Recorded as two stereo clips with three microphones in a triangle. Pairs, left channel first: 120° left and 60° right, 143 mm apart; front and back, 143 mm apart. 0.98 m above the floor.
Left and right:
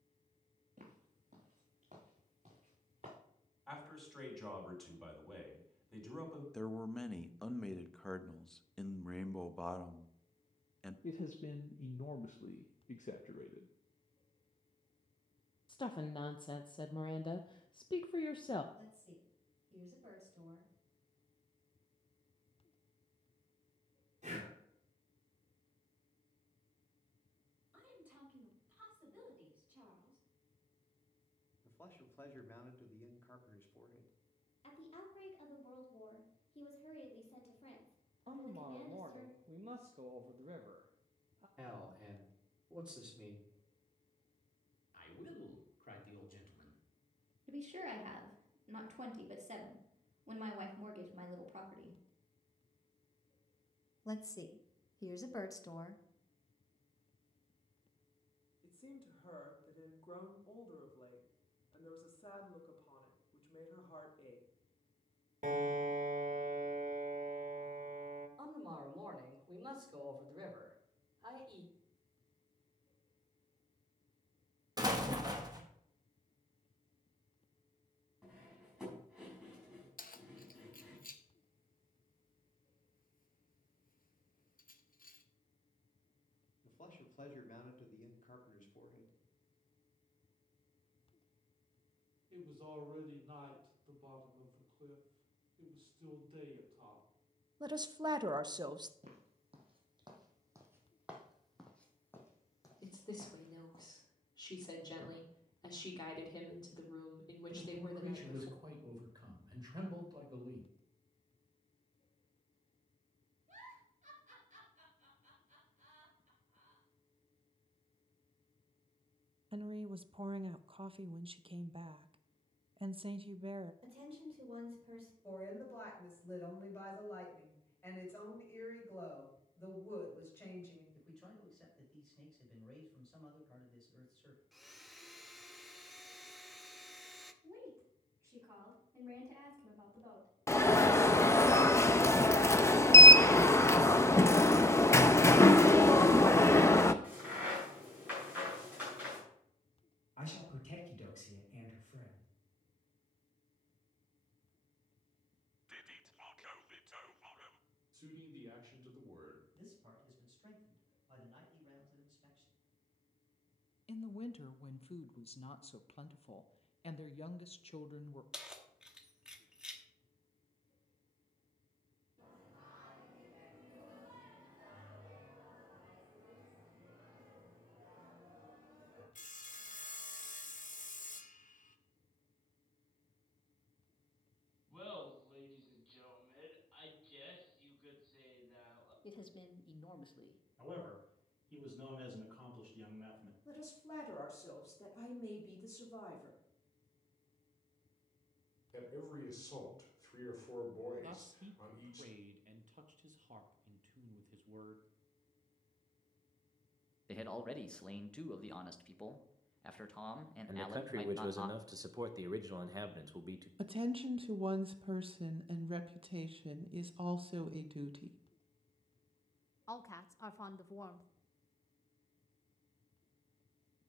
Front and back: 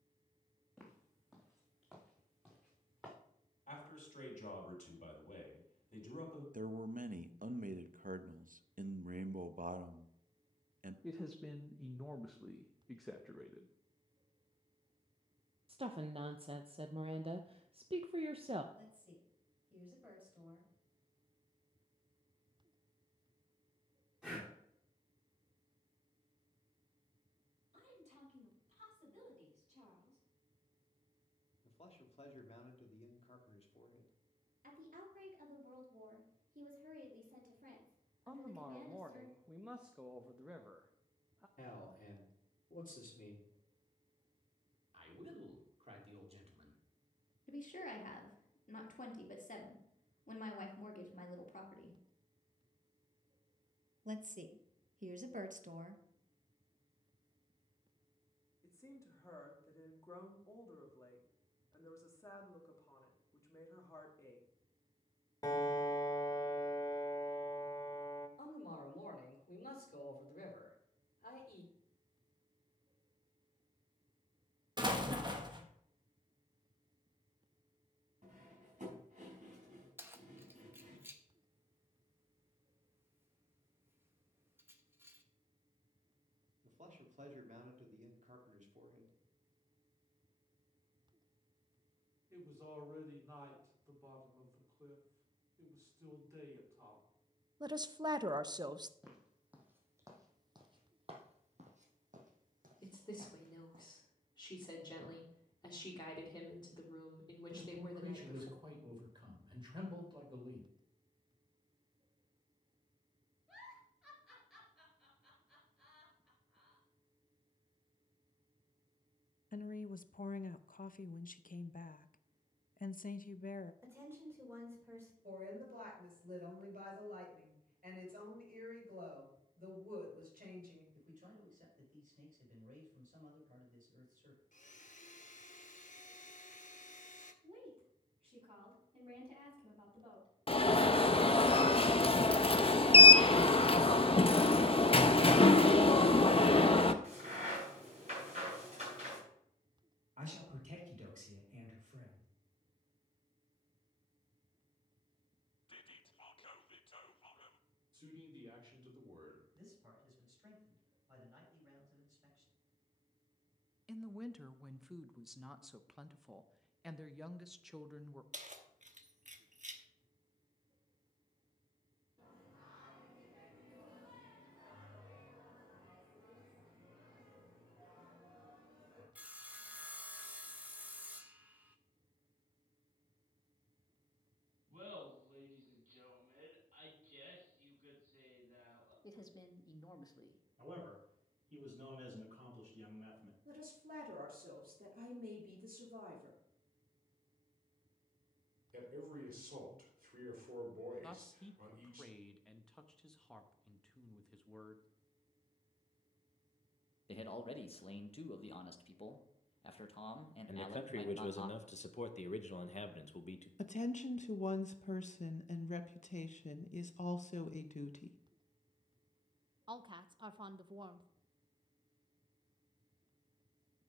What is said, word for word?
After a stray job or two by the way, they drew up a... There were many unmated cardinals in Rainbow Bottom, and it has been enormously exaggerated. Stuff and nonsense, said Miranda. Speak for yourself. Let's see. Here's a bird store. I'm talking of possibilities, Charles. The flush of pleasure mounted to the young carpenter's forehead. At the outbreak of the World War, he was hurriedly sent to France. On the morrow morning, we must go over the river. Al, and what's this mean? I will, cried the old gentleman. To be sure I have. Not twenty, but seven, when my wife mortgaged my little property. Let's see. Here's a bird store. It seemed to her that it had grown older of late, and there was a sad look upon it, which made her heart ache. On the morrow morning, we must go over the river, that is... The flush of pleasure mounted to the young carpenter's forehead. It was already night at the bottom of the cliff. It was still day atop. Let us flatter ourselves. It's this way, Noakes, she said gently, as she guided him into the room in which they were the night before. Was quite overcome and trembled like a leaf. Henri was pouring out coffee when she came back, and Saint Hubert... Attention to one's person. For in the blackness lit only by the lightning, and its own eerie glow, the wood was changing. If we try to accept that these snakes have been raised from some other part of this earth's surface... Wait, she called, and ran to ask him about the boat. I shall protect Eudoxia and her friend. Suiting the action to the word. This part has been strengthened by the nightly rounds of inspection. In the winter, when food was not so plentiful, and their youngest children were... Well, ladies and gentlemen, I guess you could say that... It has been enormously. However, he was known as an accomplished young mathematician. Let us flatter ourselves that I may be the survivor. At every assault, three or four boys Thus he on each... prayed and touched his harp in tune with his word. They had already slain two of the honest people. After Tom and, and Alec, the country which was on... enough to support the original inhabitants will be to... Attention to one's person and reputation is also a duty. All cats are fond of warmth.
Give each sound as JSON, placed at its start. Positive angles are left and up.
{"t": 0.8, "sound": "footsteps", "azimuth_deg": -90, "distance_m": 2.5}
{"t": 3.7, "sound": "a man speaking", "azimuth_deg": 30, "distance_m": 3.5}
{"t": 6.5, "sound": "a man speaking", "azimuth_deg": -155, "distance_m": 0.6}
{"t": 11.0, "sound": "a man speaking", "azimuth_deg": 90, "distance_m": 0.6}
{"t": 15.7, "sound": "a woman speaking", "azimuth_deg": 155, "distance_m": 0.5}
{"t": 18.7, "sound": "a woman speaking", "azimuth_deg": -100, "distance_m": 4.5}
{"t": 24.2, "sound": "breathing", "azimuth_deg": -95, "distance_m": 3.5}
{"t": 27.7, "sound": "a woman speaking", "azimuth_deg": -140, "distance_m": 5.5}
{"t": 31.6, "sound": "a man speaking", "azimuth_deg": 45, "distance_m": 1.6}
{"t": 34.6, "sound": "a woman speaking", "azimuth_deg": 165, "distance_m": 2.5}
{"t": 38.3, "sound": "a man speaking", "azimuth_deg": -95, "distance_m": 0.8}
{"t": 41.6, "sound": "a man speaking", "azimuth_deg": 25, "distance_m": 3.0}
{"t": 44.9, "sound": "a man speaking", "azimuth_deg": 135, "distance_m": 2.5}
{"t": 47.5, "sound": "a woman speaking", "azimuth_deg": -25, "distance_m": 2.0}
{"t": 54.0, "sound": "a woman speaking", "azimuth_deg": 180, "distance_m": 0.9}
{"t": 58.6, "sound": "a woman speaking", "azimuth_deg": 70, "distance_m": 2.0}
{"t": 65.4, "sound": "a piano", "azimuth_deg": -65, "distance_m": 1.1}
{"t": 68.4, "sound": "a man speaking", "azimuth_deg": 0, "distance_m": 2.5}
{"t": 74.8, "sound": "an explosion", "azimuth_deg": -120, "distance_m": 1.3}
{"t": 78.2, "sound": "cutlery clinking", "azimuth_deg": -145, "distance_m": 5.0}
{"t": 80.0, "sound": "keys jangling", "azimuth_deg": 105, "distance_m": 0.8}
{"t": 86.6, "sound": "a man speaking", "azimuth_deg": 145, "distance_m": 1.8}
{"t": 92.3, "sound": "a man speaking", "azimuth_deg": -110, "distance_m": 3.5}
{"t": 97.6, "sound": "a woman speaking", "azimuth_deg": -120, "distance_m": 0.6}
{"t": 99.0, "sound": "footsteps", "azimuth_deg": -95, "distance_m": 2.0}
{"t": 102.8, "sound": "a woman speaking", "azimuth_deg": 60, "distance_m": 3.0}
{"t": 107.5, "sound": "a man speaking", "azimuth_deg": -120, "distance_m": 3.0}
{"t": 113.5, "sound": "a giggle", "azimuth_deg": -95, "distance_m": 3.5}
{"t": 119.5, "sound": "a woman speaking", "azimuth_deg": -10, "distance_m": 0.5}
{"t": 123.8, "sound": "a woman speaking", "azimuth_deg": -105, "distance_m": 3.5}
{"t": 125.2, "sound": "a woman speaking", "azimuth_deg": -165, "distance_m": 4.0}
{"t": 130.9, "sound": "a man speaking", "azimuth_deg": -155, "distance_m": 5.0}
{"t": 134.5, "sound": "a blender", "azimuth_deg": 30, "distance_m": 0.8}
{"t": 137.4, "sound": "a woman speaking", "azimuth_deg": -130, "distance_m": 5.5}
{"t": 140.5, "sound": "an alarm", "azimuth_deg": 45, "distance_m": 0.6}
{"t": 147.0, "sound": "a crack", "azimuth_deg": -140, "distance_m": 5.0}
{"t": 150.2, "sound": "a man speaking", "azimuth_deg": 150, "distance_m": 3.0}
{"t": 155.7, "sound": "whispering", "azimuth_deg": 25, "distance_m": 0.6}
{"t": 157.9, "sound": "a man speaking", "azimuth_deg": -120, "distance_m": 3.5}
{"t": 159.5, "sound": "a man speaking", "azimuth_deg": -115, "distance_m": 6.0}
{"t": 163.9, "sound": "a woman speaking", "azimuth_deg": 95, "distance_m": 0.6}
{"t": 168.3, "sound": "keys jangling", "azimuth_deg": -145, "distance_m": 1.0}
{"t": 172.2, "sound": "singing", "azimuth_deg": -115, "distance_m": 4.5}
{"t": 179.2, "sound": "sawing", "azimuth_deg": 100, "distance_m": 0.7}
{"t": 184.7, "sound": "laughter", "azimuth_deg": -150, "distance_m": 6.0}
{"t": 189.0, "sound": "a man speaking", "azimuth_deg": 65, "distance_m": 1.1}
{"t": 190.6, "sound": "a man speaking", "azimuth_deg": -145, "distance_m": 5.5}
{"t": 193.4, "sound": "a woman speaking", "azimuth_deg": -175, "distance_m": 2.0}
{"t": 198.7, "sound": "a man speaking", "azimuth_deg": -175, "distance_m": 3.5}
{"t": 201.0, "sound": "a man speaking", "azimuth_deg": -85, "distance_m": 1.0}
{"t": 207.1, "sound": "a man speaking", "azimuth_deg": 40, "distance_m": 0.9}
{"t": 210.5, "sound": "a man speaking", "azimuth_deg": 0, "distance_m": 0.8}
{"t": 213.6, "sound": "a woman speaking", "azimuth_deg": -15, "distance_m": 0.7}
{"t": 219.7, "sound": "a woman speaking", "azimuth_deg": 170, "distance_m": 0.5}